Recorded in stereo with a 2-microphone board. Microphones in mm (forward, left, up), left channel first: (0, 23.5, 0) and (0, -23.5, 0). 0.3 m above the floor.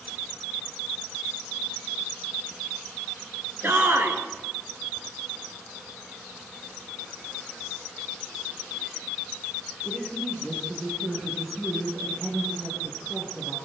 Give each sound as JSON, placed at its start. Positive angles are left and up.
{"t": 3.6, "sound": "a shout", "side_deg": -45, "distance_m": 3.5}
{"t": 9.8, "sound": "a woman speaking", "side_deg": -20, "distance_m": 9.0}